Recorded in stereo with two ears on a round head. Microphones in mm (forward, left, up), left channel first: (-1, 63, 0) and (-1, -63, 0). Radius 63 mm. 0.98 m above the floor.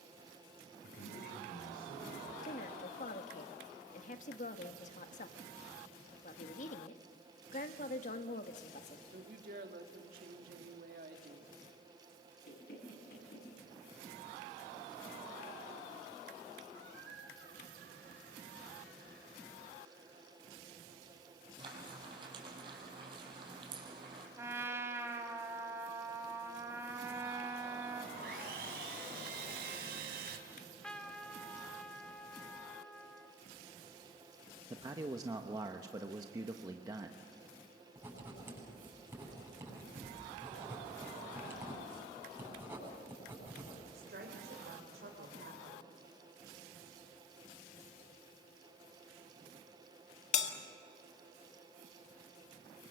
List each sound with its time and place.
0.8 s a man speaking: 80° left, 4.5 m
2.4 s a woman speaking: 55° left (ahead or behind), 1.3 m
9.1 s a woman speaking: 60° right (ahead or behind), 2 m
12.5 s knocking: 70° left (ahead or behind), 9.5 m
16.7 s a squeak: 85° right, 3 m
21.6 s frying: 30° right (ahead or behind), 5 m
24.4 s a trumpet: 15° right (ahead or behind), 1.9 m
28.1 s sawing: 75° right (ahead or behind), 3.5 m
30.5 s a trumpet: 5° left (ahead or behind), 1.5 m
34.7 s a man speaking: 25° right (ahead or behind), 1.0 m
38.0 s writing: 15° right (ahead or behind), 8.5 m
43.9 s a woman speaking: 70° right (ahead or behind), 3 m
50.3 s a bell: 50° left (ahead or behind), 1.7 m